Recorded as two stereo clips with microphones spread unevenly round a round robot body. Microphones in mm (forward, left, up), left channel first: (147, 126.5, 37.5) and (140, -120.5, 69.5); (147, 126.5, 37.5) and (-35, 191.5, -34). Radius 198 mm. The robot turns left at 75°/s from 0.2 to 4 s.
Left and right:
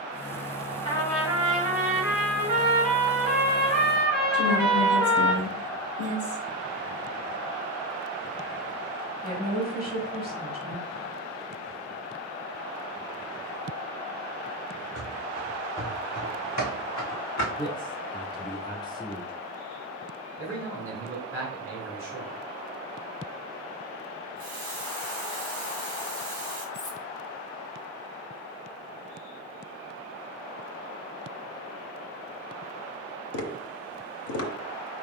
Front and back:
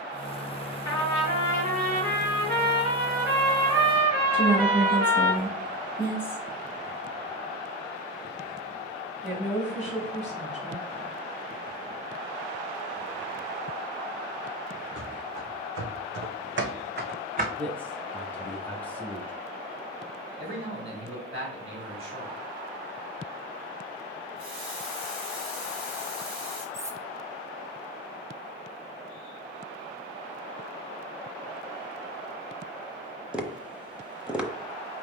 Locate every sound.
0.8 s a trumpet: 20° left, 3 m; by 5.3 s 145° left, 3 m
4.3 s a woman speaking: 95° left, 3 m
9.2 s a woman speaking: 40° left, 1.8 m
14.9 s running footsteps: 155° right, 1.3 m; by 17.5 s 110° left, 1.6 m
17.6 s a man speaking: 100° left, 0.9 m
20.4 s a man speaking: 175° right, 1.8 m
24.4 s a running tap: 175° right, 1.8 m
26.7 s cutlery clinking: 105° left, 0.9 m
33.3 s tapping: 80° left, 0.9 m